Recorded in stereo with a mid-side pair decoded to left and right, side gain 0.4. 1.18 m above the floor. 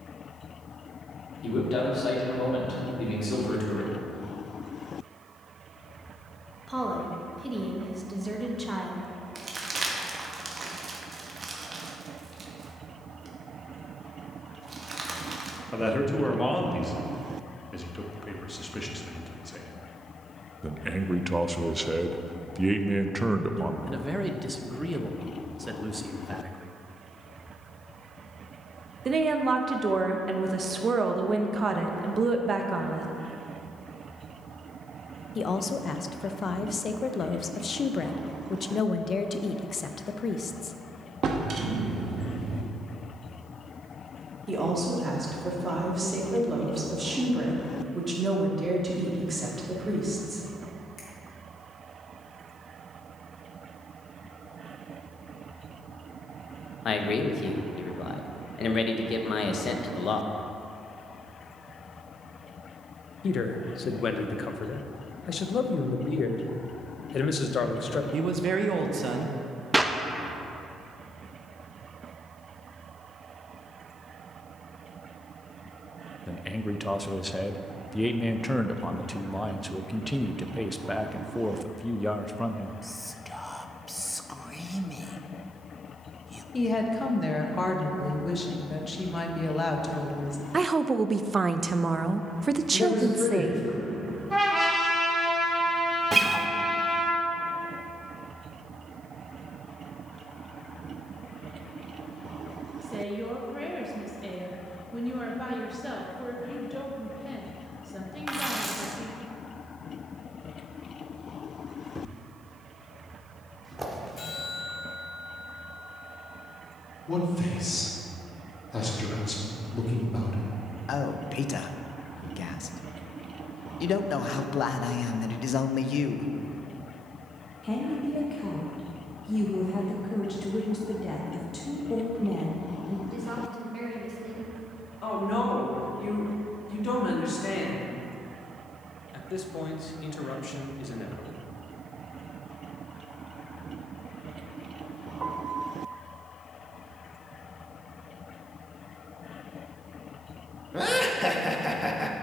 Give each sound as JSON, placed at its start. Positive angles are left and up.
{"t": 1.4, "sound": "a man speaking", "azimuth_deg": 65, "distance_m": 2.5}
{"t": 6.7, "sound": "a woman speaking", "azimuth_deg": -10, "distance_m": 1.6}
{"t": 9.3, "sound": "crumpling", "azimuth_deg": -40, "distance_m": 1.4}
{"t": 15.7, "sound": "a man speaking", "azimuth_deg": 15, "distance_m": 1.2}
{"t": 20.6, "sound": "a man speaking", "azimuth_deg": -15, "distance_m": 0.6}
{"t": 23.9, "sound": "a man speaking", "azimuth_deg": -10, "distance_m": 0.9}
{"t": 29.1, "sound": "a woman speaking", "azimuth_deg": -45, "distance_m": 0.9}
{"t": 35.4, "sound": "a woman speaking", "azimuth_deg": 50, "distance_m": 0.6}
{"t": 41.2, "sound": "a drawer", "azimuth_deg": -70, "distance_m": 1.0}
{"t": 44.5, "sound": "a woman speaking", "azimuth_deg": -30, "distance_m": 2.5}
{"t": 51.0, "sound": "a finger snap", "azimuth_deg": 45, "distance_m": 2.5}
{"t": 56.9, "sound": "a man speaking", "azimuth_deg": 65, "distance_m": 0.9}
{"t": 63.2, "sound": "a man speaking", "azimuth_deg": 60, "distance_m": 0.7}
{"t": 68.1, "sound": "a man speaking", "azimuth_deg": -65, "distance_m": 0.8}
{"t": 69.7, "sound": "a clap", "azimuth_deg": -10, "distance_m": 0.7}
{"t": 76.3, "sound": "a man speaking", "azimuth_deg": 10, "distance_m": 0.5}
{"t": 82.8, "sound": "whispering", "azimuth_deg": 10, "distance_m": 0.6}
{"t": 86.5, "sound": "a woman speaking", "azimuth_deg": 35, "distance_m": 1.2}
{"t": 90.5, "sound": "a woman speaking", "azimuth_deg": -35, "distance_m": 0.5}
{"t": 92.7, "sound": "a man speaking", "azimuth_deg": 45, "distance_m": 1.2}
{"t": 94.3, "sound": "a trumpet", "azimuth_deg": -5, "distance_m": 3.0}
{"t": 96.1, "sound": "a guitar", "azimuth_deg": -30, "distance_m": 0.7}
{"t": 102.8, "sound": "a woman speaking", "azimuth_deg": -5, "distance_m": 1.1}
{"t": 108.3, "sound": "a dropped coin", "azimuth_deg": -15, "distance_m": 1.7}
{"t": 112.0, "sound": "a thud", "azimuth_deg": -15, "distance_m": 1.5}
{"t": 114.2, "sound": "a bell", "azimuth_deg": 60, "distance_m": 1.5}
{"t": 117.1, "sound": "a man speaking", "azimuth_deg": 40, "distance_m": 2.5}
{"t": 120.9, "sound": "a man speaking", "azimuth_deg": 70, "distance_m": 0.6}
{"t": 127.6, "sound": "a woman speaking", "azimuth_deg": 25, "distance_m": 1.2}
{"t": 133.1, "sound": "a woman speaking", "azimuth_deg": -55, "distance_m": 2.5}
{"t": 135.0, "sound": "a woman speaking", "azimuth_deg": 60, "distance_m": 1.9}
{"t": 139.1, "sound": "a man speaking", "azimuth_deg": 65, "distance_m": 1.0}
{"t": 145.2, "sound": "a piano", "azimuth_deg": -35, "distance_m": 1.0}
{"t": 150.7, "sound": "laughter", "azimuth_deg": 10, "distance_m": 1.5}